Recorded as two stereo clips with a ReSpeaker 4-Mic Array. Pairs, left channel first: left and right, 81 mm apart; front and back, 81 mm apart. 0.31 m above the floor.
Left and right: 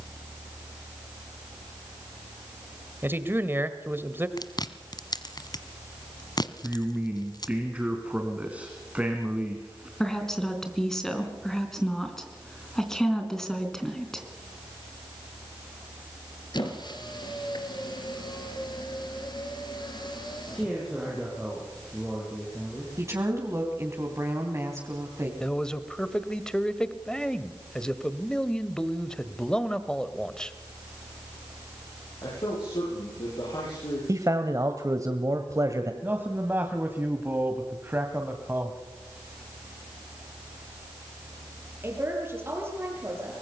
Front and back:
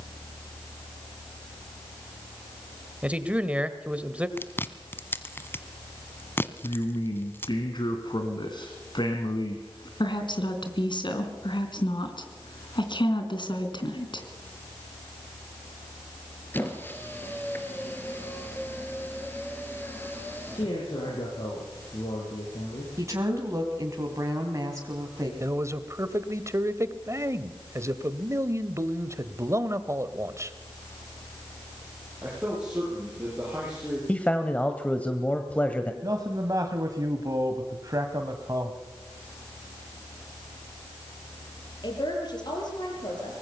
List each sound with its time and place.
3.0 s a man speaking: 120° right, 1.5 m
4.4 s chewing: 60° left, 1.2 m
6.6 s a man speaking: 15° right, 2.5 m
10.0 s a woman speaking: 5° left, 3 m
16.5 s a squeak: 65° left, 3 m
20.5 s a man speaking: straight ahead, 7.5 m
23.0 s a woman speaking: 135° right, 3 m
25.4 s a man speaking: 165° left, 1.3 m
32.2 s a man speaking: 100° left, 9 m
34.1 s a man speaking: 70° right, 1.4 m
36.0 s a man speaking: 145° right, 1.8 m
41.8 s a woman speaking: 30° right, 7 m